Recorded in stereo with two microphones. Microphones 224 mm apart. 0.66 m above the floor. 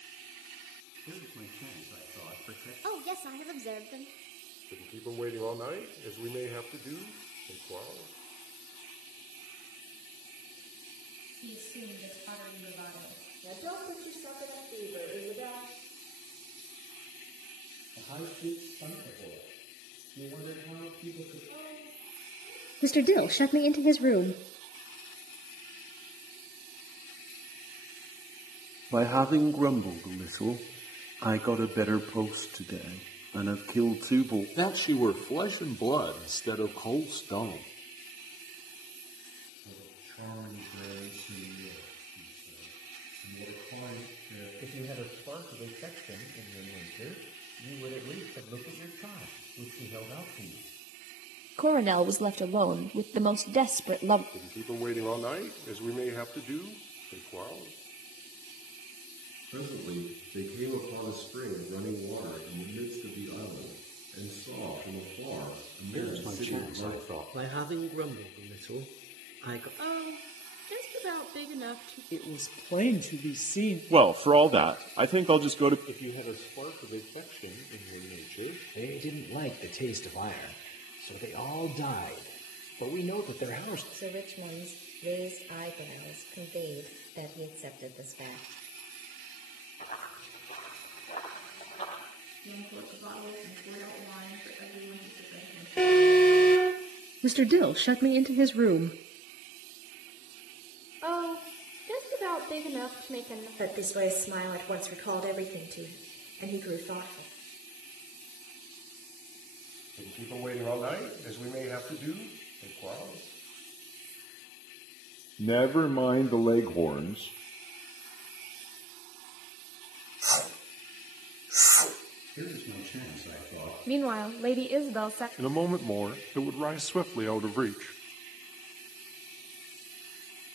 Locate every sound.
1.1 s a man speaking: 10° right (ahead or behind), 6 m
2.8 s a woman speaking: 50° right (ahead or behind), 1.3 m
4.7 s a man speaking: 15° right (ahead or behind), 1.9 m
11.4 s a woman speaking: 55° right (ahead or behind), 4.5 m
13.4 s a woman speaking: 20° right (ahead or behind), 9.5 m
18.0 s a man speaking: 25° right (ahead or behind), 5.5 m
21.5 s a woman speaking: 40° right (ahead or behind), 7 m
22.8 s a woman speaking: 40° left (ahead or behind), 0.9 m
28.9 s a man speaking: 10° right (ahead or behind), 1.2 m
34.6 s a man speaking: 20° left (ahead or behind), 1.2 m
39.6 s a man speaking: 60° right (ahead or behind), 4 m
44.6 s a man speaking: 15° right (ahead or behind), 3 m
51.6 s a woman speaking: 30° right (ahead or behind), 0.6 m
54.3 s a man speaking: 5° left (ahead or behind), 1.4 m
59.5 s a man speaking: 65° right (ahead or behind), 8 m
65.9 s a man speaking: 25° right (ahead or behind), 1.9 m
67.3 s a man speaking: 55° right (ahead or behind), 1.6 m
69.8 s a woman speaking: 55° right (ahead or behind), 1.4 m
72.1 s a woman speaking: 35° left (ahead or behind), 1.1 m
73.9 s a man speaking: 25° right (ahead or behind), 0.6 m
75.9 s a man speaking: 30° left (ahead or behind), 2 m
78.8 s a man speaking: 40° left (ahead or behind), 1.6 m
83.9 s a woman speaking: 35° right (ahead or behind), 1.9 m
89.8 s running footsteps: 35° left (ahead or behind), 8.5 m; by 92.0 s 25° left (ahead or behind), 8 m
92.4 s a woman speaking: 75° right (ahead or behind), 9 m
95.8 s an alarm: 5° left (ahead or behind), 9 m
97.2 s a woman speaking: 50° right (ahead or behind), 0.8 m
101.0 s a woman speaking: 5° right (ahead or behind), 1.9 m
103.6 s a woman speaking: 50° right (ahead or behind), 2.5 m
110.0 s a man speaking: centre (ahead or behind), 4.5 m
115.4 s a man speaking: 20° left (ahead or behind), 0.8 m
120.2 s a whoosh: 15° right (ahead or behind), 0.9 m
122.4 s a man speaking: 45° right (ahead or behind), 9 m
123.9 s a woman speaking: 5° right (ahead or behind), 1.0 m
125.4 s a man speaking: centre (ahead or behind), 0.8 m